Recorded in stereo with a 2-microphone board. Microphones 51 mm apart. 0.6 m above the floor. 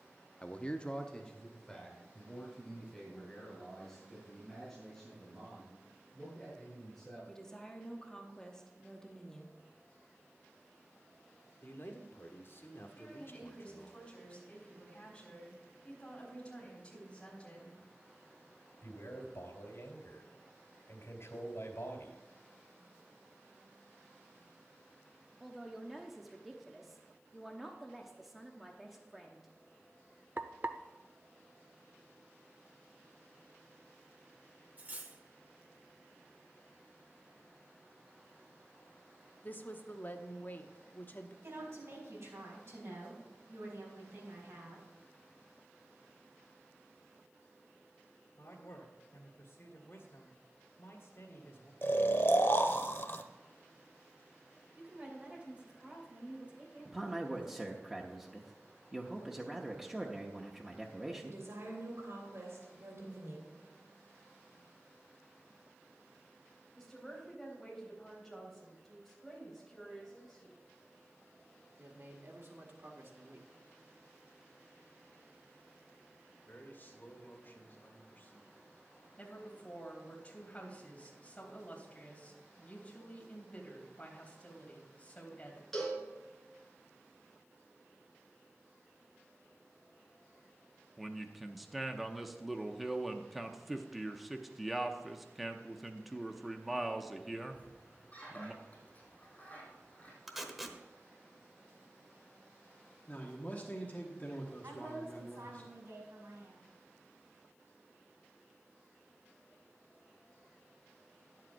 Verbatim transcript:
I will here draw attention to the fact, in order to indicate where error lies, that the imagination of the mind look at in himself. We desire no conquest, no dominion. The United Party soon after reached Washington. Increase the tortures if he were captured, he thought of returning to his dungeon. Beware of bodily anger, and control thy body. Although your nose is ridiculous, you are not the less the son of my best friend. This was the leaden weight which had... It ought to make you try to know you are the only thing I have. Hard work and the pursuit of wisdom might steady his neck. You can write a letter to Missus Carleton and we will take it. Upon my word, sir, cried Elizabeth, your hope is a rather extraordinary one after my declaration. Desire no conquest, no dominion. Mister Murphy then waited upon Johnson to explain his curious incident. We have made ever so much progress in a week. Very slow motions unperceived. Never before were two houses so illustrious, mutually embittered by hostility, so deadly. When you can stand on this little hill and count fifty or sixty outfits camped within two or three miles of here. Now you must stay and take dinner with those strong men.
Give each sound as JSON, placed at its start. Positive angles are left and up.
{"t": 0.4, "sound": "a man speaking", "side_deg": 25, "distance_m": 0.6}
{"t": 7.3, "sound": "a woman speaking", "side_deg": 15, "distance_m": 1.1}
{"t": 11.6, "sound": "a man speaking", "side_deg": 50, "distance_m": 1.3}
{"t": 13.0, "sound": "a woman speaking", "side_deg": 20, "distance_m": 4.0}
{"t": 18.8, "sound": "a man speaking", "side_deg": 65, "distance_m": 2.5}
{"t": 25.4, "sound": "a man speaking", "side_deg": -5, "distance_m": 0.9}
{"t": 30.4, "sound": "frying", "side_deg": -45, "distance_m": 0.6}
{"t": 34.8, "sound": "cutlery clinking", "side_deg": -35, "distance_m": 0.9}
{"t": 39.4, "sound": "a woman speaking", "side_deg": 40, "distance_m": 0.9}
{"t": 41.4, "sound": "a woman speaking", "side_deg": -65, "distance_m": 4.5}
{"t": 48.4, "sound": "a man speaking", "side_deg": 65, "distance_m": 1.8}
{"t": 51.8, "sound": "snoring", "side_deg": 50, "distance_m": 0.7}
{"t": 54.8, "sound": "a woman speaking", "side_deg": -30, "distance_m": 3.0}
{"t": 56.9, "sound": "a man speaking", "side_deg": -10, "distance_m": 0.8}
{"t": 61.2, "sound": "a woman speaking", "side_deg": -65, "distance_m": 3.0}
{"t": 66.8, "sound": "a woman speaking", "side_deg": 5, "distance_m": 3.5}
{"t": 71.8, "sound": "a man speaking", "side_deg": -50, "distance_m": 1.8}
{"t": 76.5, "sound": "a man speaking", "side_deg": 40, "distance_m": 2.0}
{"t": 79.2, "sound": "a woman speaking", "side_deg": 25, "distance_m": 3.0}
{"t": 85.7, "sound": "a cowbell", "side_deg": 5, "distance_m": 3.0}
{"t": 91.0, "sound": "a man speaking", "side_deg": 0, "distance_m": 0.7}
{"t": 97.5, "sound": "a squeak", "side_deg": 25, "distance_m": 4.0}
{"t": 100.3, "sound": "tape being pulled", "side_deg": -5, "distance_m": 1.1}
{"t": 103.1, "sound": "a man speaking", "side_deg": 35, "distance_m": 1.2}
{"t": 104.6, "sound": "a woman speaking", "side_deg": -65, "distance_m": 3.5}